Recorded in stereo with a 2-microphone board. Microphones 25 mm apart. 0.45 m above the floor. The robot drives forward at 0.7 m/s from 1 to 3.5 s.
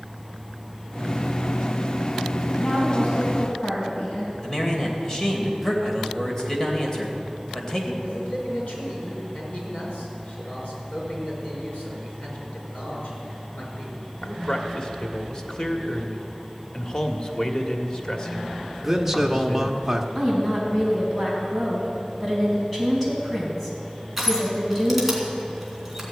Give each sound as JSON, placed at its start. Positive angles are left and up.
{"t": 2.5, "sound": "a woman speaking", "side_deg": 70, "distance_m": 3.5}
{"t": 4.4, "sound": "a man speaking", "side_deg": 25, "distance_m": 2.5}
{"t": 8.0, "sound": "a man speaking", "side_deg": 80, "distance_m": 5.0}
{"t": 14.2, "sound": "a man speaking", "side_deg": 35, "distance_m": 1.5}
{"t": 18.8, "sound": "a man speaking", "side_deg": -5, "distance_m": 1.0}
{"t": 20.1, "sound": "a woman speaking", "side_deg": 5, "distance_m": 4.0}
{"t": 24.2, "sound": "crushing", "side_deg": -5, "distance_m": 3.0}